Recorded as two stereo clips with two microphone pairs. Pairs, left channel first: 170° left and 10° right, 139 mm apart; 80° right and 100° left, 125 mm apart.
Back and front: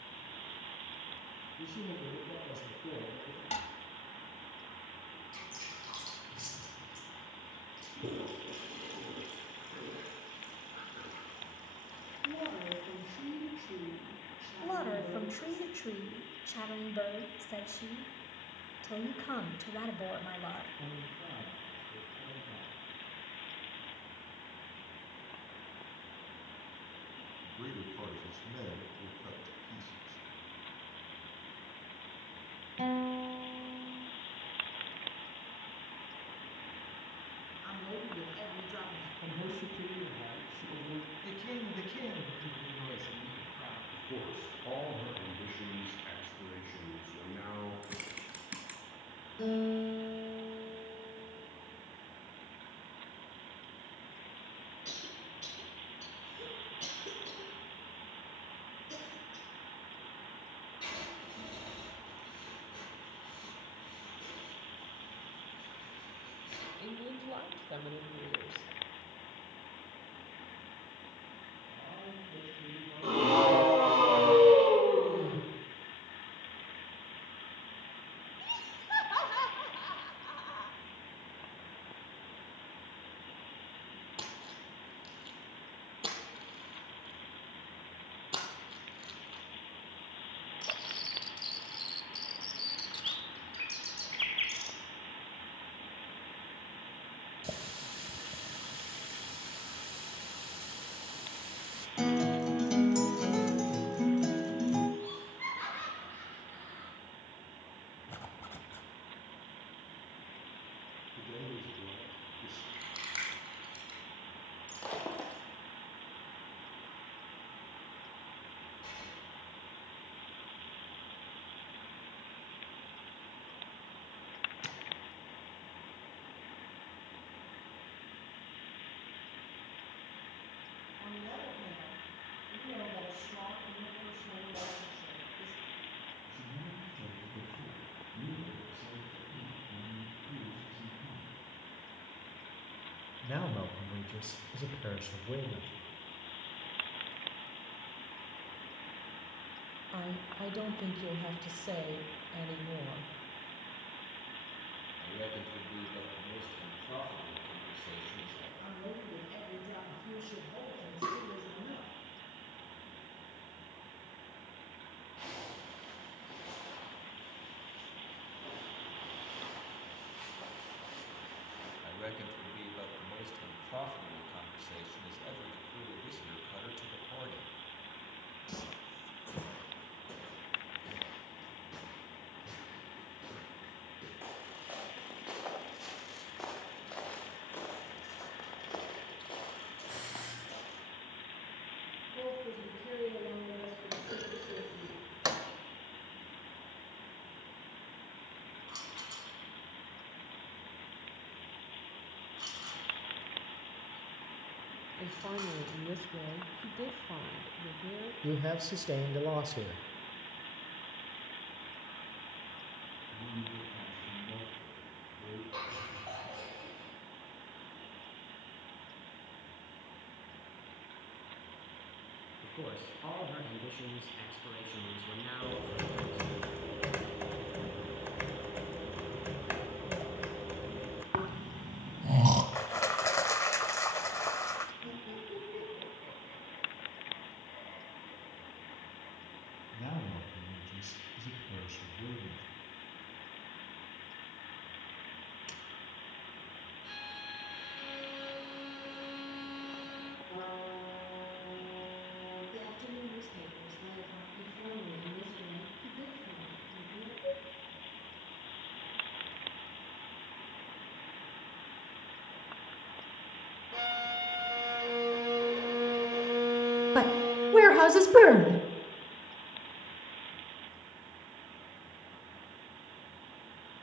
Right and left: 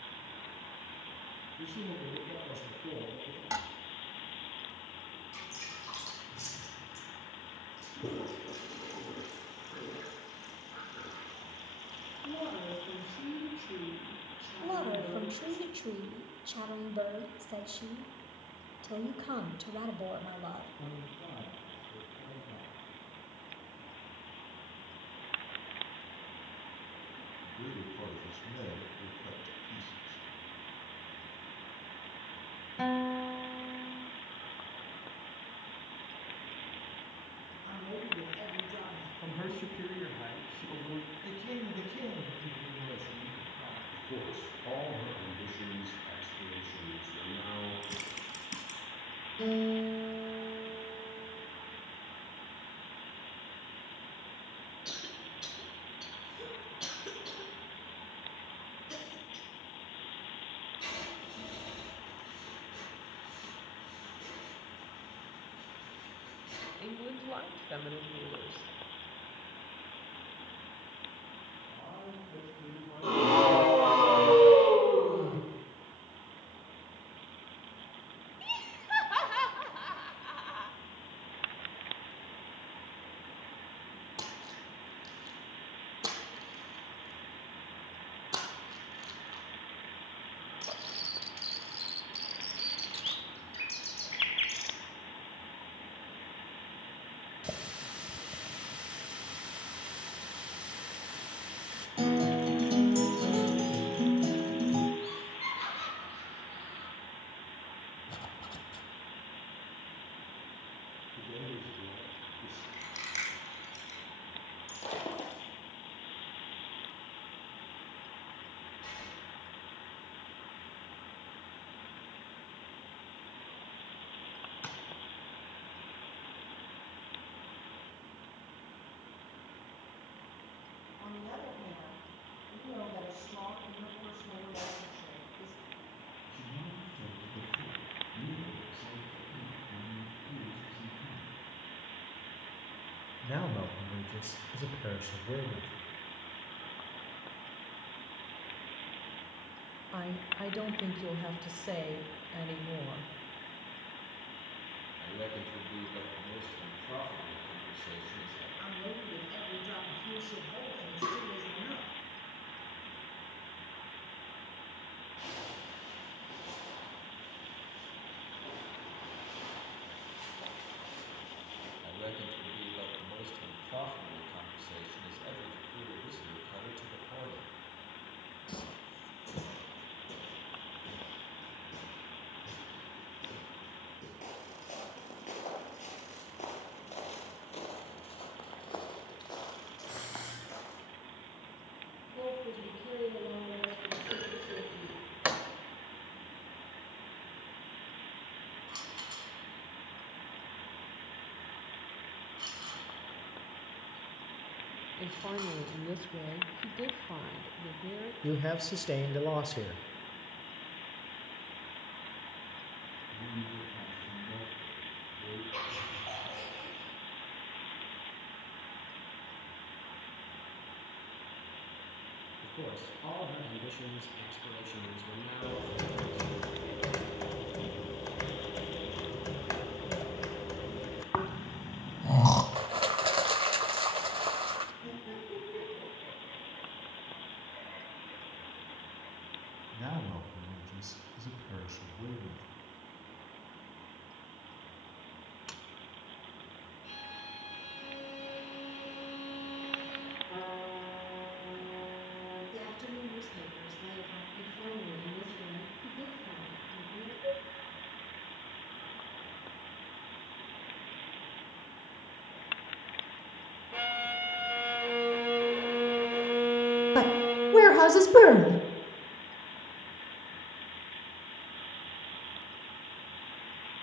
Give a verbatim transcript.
Vicino delle cave sotterranee Water from tree to tree, chattering Water from birds. tree to tree, chattering bird, said she, till you come to Ratibor, my love. Coming clouds will coming back. The greater part of his men were cut to pieces. Unloaded with every drop of From her superior height, she overlooked the king, the king, with a voice and make a cry. Of course, all her ambitions, aspirations were now England liked feminine leaders. Ah, let's leave our On the other hand, we know that a strong interpersonal relationship is Humanity felt to the full the need of itself to aid one another through chosen path. Now Melcombe Regis is a parish of Weymouth. I, I don't think you'll have to say any more. I reckon 'twould be but the most unprofitable conversation as ever. Unloaded with every drop of hearsay both, and it still isn't enough. I reckon 'twould be but the most unprofitable conversation as ever the cruel visitor cutter to the party. Both were to be carried along with us for the sake of safety. And finally, in this way, he did find the very... You have sustained a loss here. We perhaps do not very... Of course, all her ambitions, aspirations were now... Now Melcombe Regis is a parish of Weymouth. The afternoon newspapers lay upon... And finally, in this way, he did find the very... But warehouses burned!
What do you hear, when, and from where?
1.6 s a man speaking: 115° left, 3 m
3.5 s dishes clattering: 160° left, 1.3 m
5.3 s dripping: 10° right, 7 m
8.0 s a toilet flushing: 20° right, 3.5 m
12.2 s a woman speaking: 40° right, 8.5 m
14.6 s a woman speaking: 110° left, 1.6 m
20.7 s a man speaking: 80° right, 5.5 m
27.4 s a man speaking: 75° right, 2.5 m
32.8 s a guitar: 10° left, 1.1 m
37.6 s a man speaking: 85° left, 5 m
39.2 s a man speaking: straight ahead, 2.5 m
41.2 s a woman speaking: 85° left, 3 m
43.9 s a man speaking: 110° right, 5.5 m
47.8 s typing on a keyboard: 85° right, 2.5 m
49.4 s a guitar: 130° right, 5 m
54.9 s a cough: 15° left, 5.5 m
60.8 s writing: 130° right, 6.5 m
66.8 s a woman speaking: 25° left, 1.4 m
71.7 s a man speaking: 30° right, 7.5 m
73.0 s a scream: 50° right, 8.5 m
78.4 s laughter: 160° right, 1.4 m
84.2 s a splash: 40° left, 2.5 m
90.6 s cutlery clinking: 125° left, 0.8 m
92.8 s a bird: 50° right, 3 m
97.4 s a running tap: 25° left, 1.1 m
102.0 s a guitar: 75° left, 2 m
105.0 s laughter: 115° right, 6 m
108.1 s a zipper: 120° right, 1.2 m
111.2 s a man speaking: 80° left, 3 m
112.7 s a rattle: 60° right, 4 m
114.7 s breaking glass: 110° right, 3 m
118.8 s writing: 135° right, 9.5 m
124.6 s tapping: 155° right, 1.7 m
131.0 s a woman speaking: 50° right, 8 m
134.5 s a crack: 55° right, 8.5 m
136.3 s a man speaking: 40° right, 5 m
143.2 s a man speaking: 125° right, 1.5 m
149.9 s a woman speaking: 25° left, 1.6 m
155.0 s a man speaking: 130° right, 5.5 m
158.6 s a man speaking: 10° left, 5 m
161.0 s tapping: 45° left, 5 m
165.2 s a zipper: 105° right, 7.5 m
171.8 s a man speaking: 75° left, 2.5 m
178.5 s footsteps: 130° right, 1.1 m; by 184.1 s 90° right, 4 m
184.2 s footsteps: 85° right, 4.5 m; by 190.8 s 150° right, 3.5 m
189.9 s a hiss: 85° right, 9 m
192.1 s a woman speaking: 60° left, 5 m
193.9 s a clunk: 35° left, 1.7 m
198.7 s a rattle: 50° left, 1.6 m
205.0 s a woman speaking: 40° left, 0.9 m
208.2 s a man speaking: 5° left, 0.9 m
213.1 s a man speaking: 100° right, 5.5 m
215.5 s laughter: 65° right, 7 m
222.4 s a man speaking: 110° right, 3 m
225.4 s typing on a keyboard: 65° right, 1.1 m
231.1 s snoring: 20° right, 1.2 m
232.5 s crushing: 110° left, 0.9 m
234.8 s laughter: 10° right, 7.5 m
239.7 s a man speaking: 160° left, 2.5 m
245.5 s a splash: 175° right, 1.2 m
246.8 s a violin: 95° right, 1.9 m
250.3 s a trumpet: 150° right, 7.5 m
252.5 s a woman speaking: 10° left, 4.5 m
254.3 s a woman speaking: 15° left, 7.5 m
257.2 s a flute: 140° left, 1.3 m
263.7 s a violin: 40° left, 0.6 m
266.9 s a woman speaking: 85° right, 1.4 m